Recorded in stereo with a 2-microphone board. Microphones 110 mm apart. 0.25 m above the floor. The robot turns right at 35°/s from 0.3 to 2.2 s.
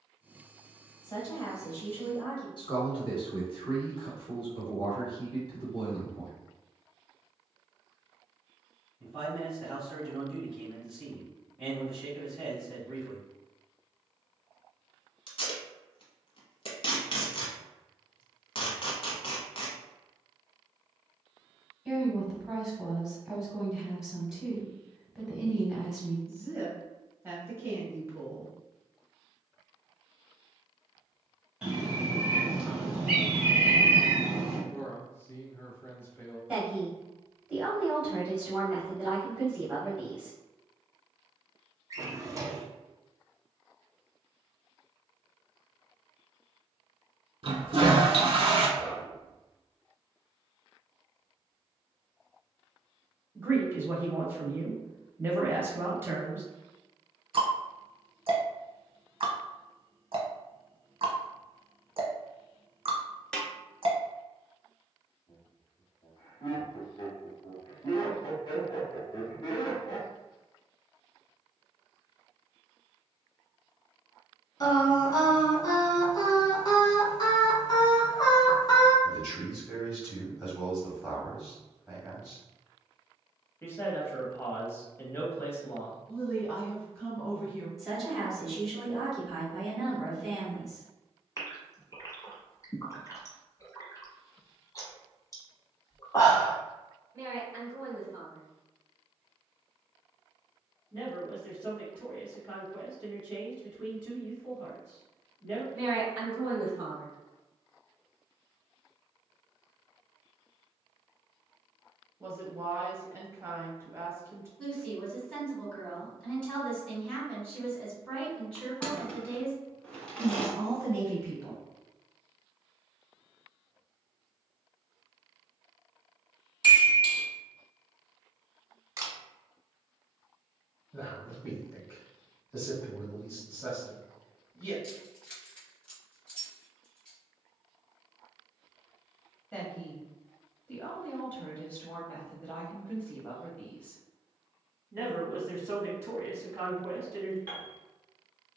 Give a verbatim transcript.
Scald this with three cupfuls of water heated to the boiling point. In five minutes, the house surgeon on duty came in to see me, and with a shake of his head, said briefly, Hearing what the price was, I was going to have some too, but the Indian asked me, Zip at the candy pull. Dora, seeing her friend's pale... Said he, the only alternatives to our method that I can conceive of are these. Greek is what he wants from you. Never ask about terms. Are the trees fairies too, as well as the flowers? I asked. He said after a pause, in no place long, Lily, I have come over here. Such a house is usually occupied by a number of families. Mary, I'm going with Father. Never was there so victorious a conquest interchanged between two youthful hearts. Never. Mary, I'm going with Father. Was it wise and kind to ask him to... Lucy was a sensible girl, and until this thing happened, she was as bright and cheerful as the days... Almost all the Navy people. Now, let me think. As if it were the least necessity. Yeah. Said he, the only alternatives to our method that I can conceive of are these. Never was there so victorious a conquest inter...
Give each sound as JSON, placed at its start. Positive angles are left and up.
{"t": 1.0, "sound": "a woman speaking", "azimuth_deg": 125, "distance_m": 1.3}
{"t": 2.6, "sound": "a man speaking", "side_deg": 40, "distance_m": 1.5}
{"t": 9.0, "sound": "a man speaking", "side_deg": -5, "distance_m": 2.0}
{"t": 15.3, "sound": "tape being pulled", "side_deg": 55, "distance_m": 0.8}
{"t": 21.9, "sound": "a woman speaking", "side_deg": -5, "distance_m": 1.4}
{"t": 26.3, "sound": "a woman speaking", "side_deg": -20, "distance_m": 1.2}
{"t": 31.6, "sound": "a bird", "side_deg": -10, "distance_m": 1.9}
{"t": 34.7, "sound": "a man speaking", "side_deg": 20, "distance_m": 1.0}
{"t": 36.5, "sound": "a woman speaking", "side_deg": -10, "distance_m": 1.2}
{"t": 41.9, "sound": "a drawer", "side_deg": -35, "distance_m": 0.7}
{"t": 47.4, "sound": "a toilet flushing", "side_deg": -60, "distance_m": 0.7}
{"t": 48.8, "sound": "knocking", "side_deg": 20, "distance_m": 1.5}
{"t": 53.4, "sound": "a man speaking", "side_deg": -20, "distance_m": 0.9}
{"t": 57.3, "sound": "ticking", "side_deg": -60, "distance_m": 0.9}
{"t": 63.3, "sound": "a snare drum", "side_deg": 5, "distance_m": 0.9}
{"t": 65.3, "sound": "laughter", "side_deg": 45, "distance_m": 1.2}
{"t": 74.6, "sound": "singing", "side_deg": 35, "distance_m": 1.0}
{"t": 79.0, "sound": "a man speaking", "side_deg": -10, "distance_m": 1.6}
{"t": 83.6, "sound": "a man speaking", "side_deg": 20, "distance_m": 1.0}
{"t": 86.1, "sound": "a woman speaking", "side_deg": 5, "distance_m": 1.5}
{"t": 87.8, "sound": "a woman speaking", "side_deg": 0, "distance_m": 1.9}
{"t": 91.4, "sound": "a gasp", "side_deg": 30, "distance_m": 1.1}
{"t": 97.1, "sound": "a woman speaking", "side_deg": -30, "distance_m": 1.3}
{"t": 100.9, "sound": "a man speaking", "side_deg": 20, "distance_m": 1.3}
{"t": 105.7, "sound": "a woman speaking", "side_deg": -25, "distance_m": 0.9}
{"t": 112.2, "sound": "a woman speaking", "side_deg": -25, "distance_m": 0.9}
{"t": 114.6, "sound": "a woman speaking", "side_deg": 10, "distance_m": 1.6}
{"t": 118.5, "sound": "crushing", "side_deg": 10, "distance_m": 1.0}
{"t": 120.2, "sound": "a woman speaking", "side_deg": -25, "distance_m": 1.3}
{"t": 126.6, "sound": "a chime", "side_deg": 40, "distance_m": 1.9}
{"t": 129.0, "sound": "a camera shutter", "side_deg": -30, "distance_m": 0.7}
{"t": 130.9, "sound": "a man speaking", "side_deg": 25, "distance_m": 1.7}
{"t": 134.8, "sound": "keys jangling", "side_deg": 10, "distance_m": 1.0}
{"t": 139.5, "sound": "a woman speaking", "side_deg": 15, "distance_m": 0.9}
{"t": 144.9, "sound": "a man speaking", "side_deg": -25, "distance_m": 1.6}
{"t": 147.5, "sound": "a piano", "side_deg": 15, "distance_m": 1.3}